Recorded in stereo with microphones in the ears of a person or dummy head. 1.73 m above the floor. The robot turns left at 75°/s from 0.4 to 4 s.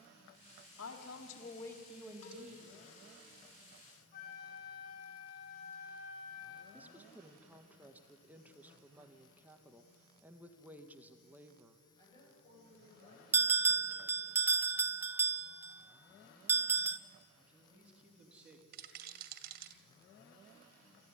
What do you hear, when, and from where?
0.8 s a woman speaking: 85° left, 3 m; by 2.7 s 60° right, 3 m
2.2 s a cowbell: 45° left (ahead or behind), 6.5 m; by 2.5 s 65° left (ahead or behind), 6.5 m
4.1 s a flute: 50° left (ahead or behind), 2.5 m
6.7 s a woman speaking: 10° right (ahead or behind), 1.4 m
12.0 s a woman speaking: 30° left (ahead or behind), 9 m
13.3 s a bell: 15° right (ahead or behind), 0.5 m
17.4 s a man speaking: 10° right (ahead or behind), 3.5 m
18.7 s a rattle: 55° right (ahead or behind), 2 m